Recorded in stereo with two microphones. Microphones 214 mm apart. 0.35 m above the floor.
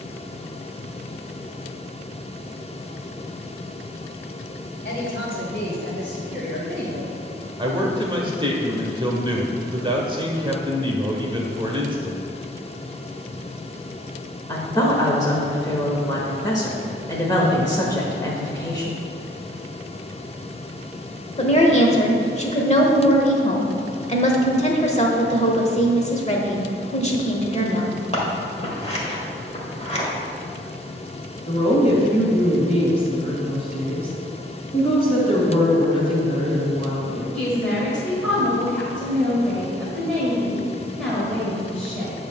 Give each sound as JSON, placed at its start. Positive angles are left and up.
{"t": 4.8, "sound": "a woman speaking", "side_deg": 55, "distance_m": 2.0}
{"t": 7.6, "sound": "a man speaking", "side_deg": -25, "distance_m": 1.1}
{"t": 14.5, "sound": "a woman speaking", "side_deg": 15, "distance_m": 1.2}
{"t": 21.4, "sound": "a woman speaking", "side_deg": 30, "distance_m": 1.1}
{"t": 28.1, "sound": "scissors", "side_deg": 30, "distance_m": 1.5}
{"t": 31.5, "sound": "a woman speaking", "side_deg": 40, "distance_m": 2.0}
{"t": 37.4, "sound": "a woman speaking", "side_deg": 5, "distance_m": 1.8}